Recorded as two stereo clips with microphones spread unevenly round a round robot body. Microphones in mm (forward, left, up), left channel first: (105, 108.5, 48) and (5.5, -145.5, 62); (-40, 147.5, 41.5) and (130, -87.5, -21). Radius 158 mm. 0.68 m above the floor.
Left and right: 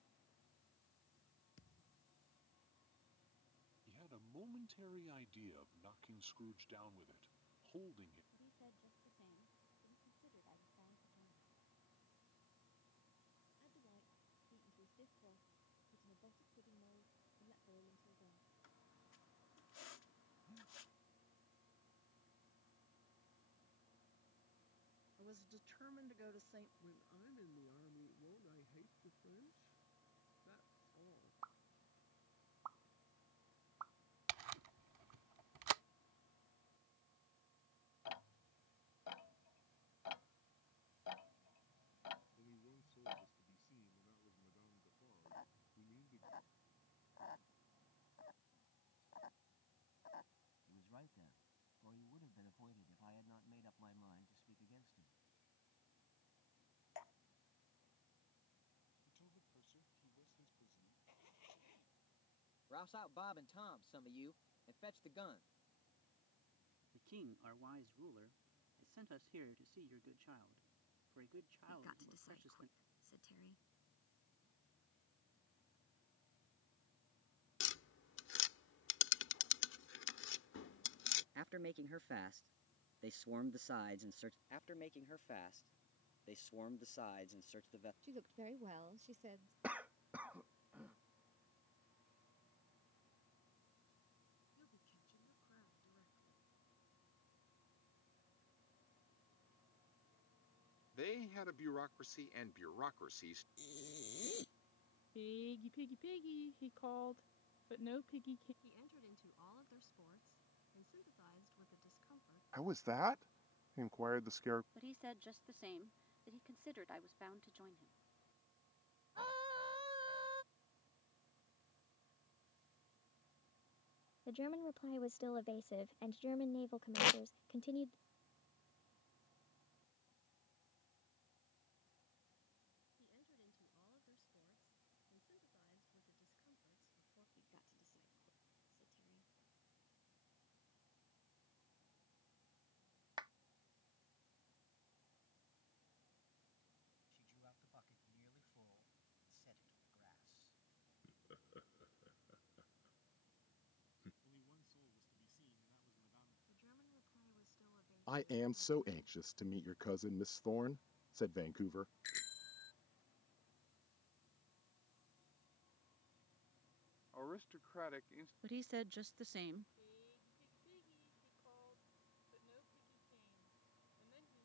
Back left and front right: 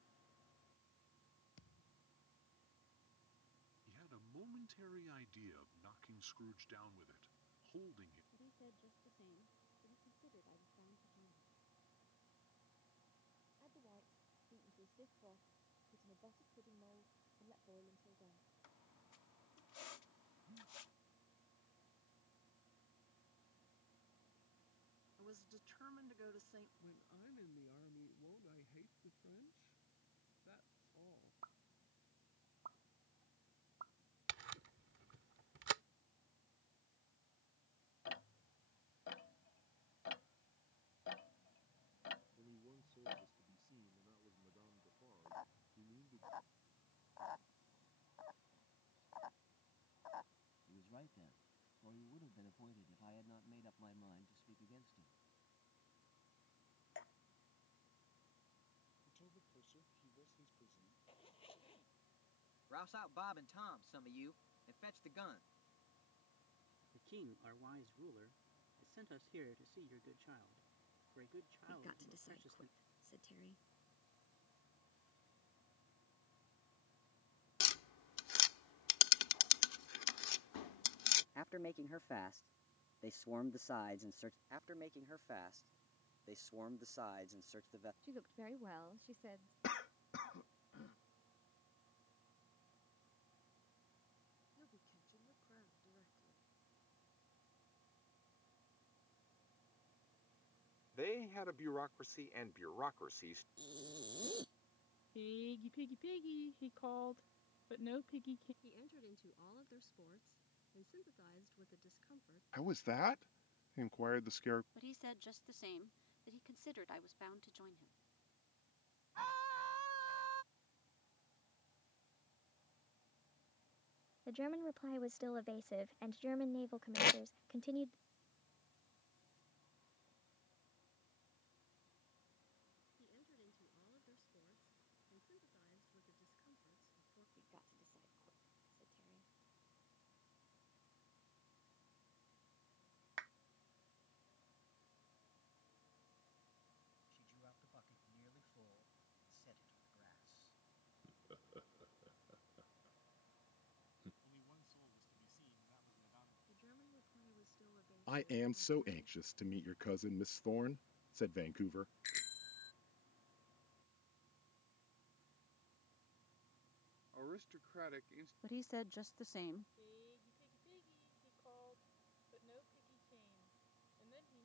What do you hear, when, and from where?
1.6 s a thud: 120° left
3.9 s a man speaking: 45° right
8.3 s a woman speaking: 80° left
13.6 s a woman speaking: 30° left
18.6 s a squeak: 105° left
20.5 s breathing: 10° right
25.2 s a woman speaking: 70° right
26.8 s a woman speaking: 115° left
31.4 s a pop: 110° right
34.3 s a camera shutter: 110° right
38.0 s ticking: 80° left
42.4 s a man speaking: 20° left
45.2 s a squeak: 130° left
50.7 s a man speaking: 60° left
57.0 s dripping: 80° left
59.1 s a man speaking: 60° left
61.1 s a zipper: 55° left
62.7 s a man speaking: 125° left
66.9 s a man speaking: 95° right
71.7 s a woman speaking: 60° left
77.6 s tapping: 120° left
81.3 s a man speaking: 145° right
84.5 s a man speaking: 15° left
88.0 s a woman speaking: 95° right
89.6 s a cough: 165° left
94.6 s a woman speaking: 50° left
100.9 s a man speaking: 40° left
103.6 s a zipper: 20° left
105.2 s a woman speaking: 80° left
108.6 s a woman speaking: 70° left
112.5 s a man speaking: 175° left
114.8 s a woman speaking: 165° left
119.2 s a scream: 40° right
124.3 s a woman speaking: 20° left
127.0 s tape being pulled: 65° left
133.0 s a woman speaking: 85° left
137.4 s a woman speaking: 30° left
143.2 s a clap: 40° right
147.1 s a man speaking: 90° left
151.0 s laughter: 20° left
154.2 s a man speaking: 115° left
156.5 s a woman speaking: 75° left
158.1 s a man speaking: 100° left
162.0 s a bicycle bell: 110° left
167.1 s a man speaking: 15° right
168.4 s a woman speaking: 145° right
169.8 s a woman speaking: 50° left